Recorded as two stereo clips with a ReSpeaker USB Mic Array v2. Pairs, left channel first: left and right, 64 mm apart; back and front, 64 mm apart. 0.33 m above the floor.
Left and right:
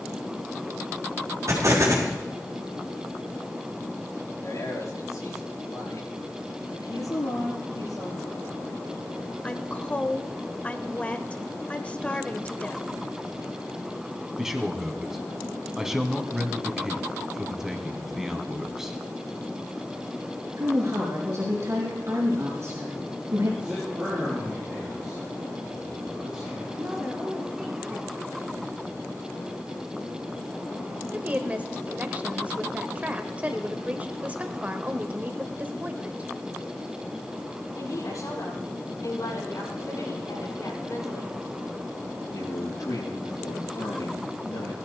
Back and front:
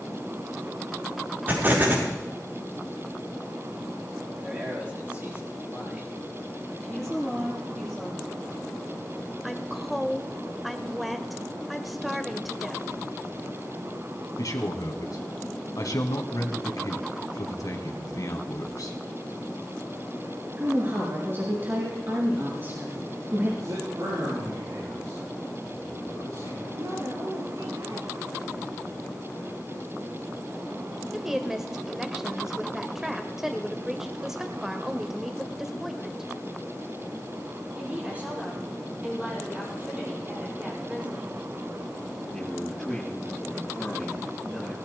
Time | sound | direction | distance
1.5 | an explosion | 55° right | 5 m
4.4 | a man speaking | 65° left | 6 m
6.7 | a woman speaking | 90° left | 8.5 m
9.4 | a woman speaking | 85° left | 1.0 m
14.4 | a man speaking | 170° right | 2 m
20.6 | a woman speaking | 50° right | 5 m
23.6 | a man speaking | 15° right | 8 m
26.8 | a woman speaking | 10° right | 5 m
31.1 | a woman speaking | 70° right | 1.1 m
37.8 | a woman speaking | 65° left | 9 m
42.3 | a man speaking | 95° left | 6 m